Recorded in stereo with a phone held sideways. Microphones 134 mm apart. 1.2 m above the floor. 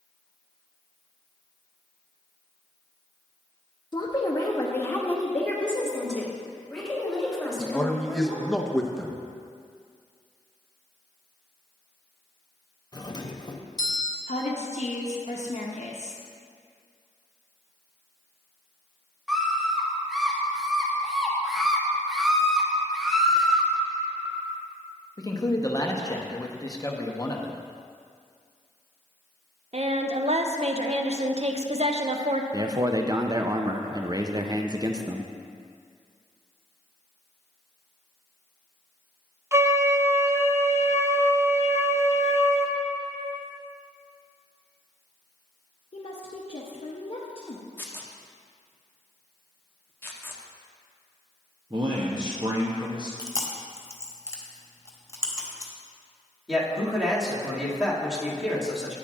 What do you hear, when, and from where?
3.9 s a woman speaking: 35° left (ahead or behind), 0.6 m; by 8.4 s centre (ahead or behind), 3.5 m
7.6 s a man speaking: 5° left (ahead or behind), 0.8 m
12.9 s a doorbell: 30° left (ahead or behind), 0.6 m
14.3 s a woman speaking: 60° left (ahead or behind), 0.8 m
19.3 s a scream: 5° right (ahead or behind), 1.5 m
25.2 s a man speaking: 30° left (ahead or behind), 0.8 m
29.7 s a woman speaking: 50° right (ahead or behind), 0.6 m
32.5 s a man speaking: 30° right (ahead or behind), 0.5 m
39.5 s a flute: 20° right (ahead or behind), 0.6 m
45.9 s a woman speaking: 50° left (ahead or behind), 0.7 m
47.8 s tearing paper: 15° left (ahead or behind), 0.8 m
51.7 s a man speaking: 35° right (ahead or behind), 0.8 m
53.2 s chewing: 25° left (ahead or behind), 1.2 m
56.5 s a man speaking: 5° right (ahead or behind), 2 m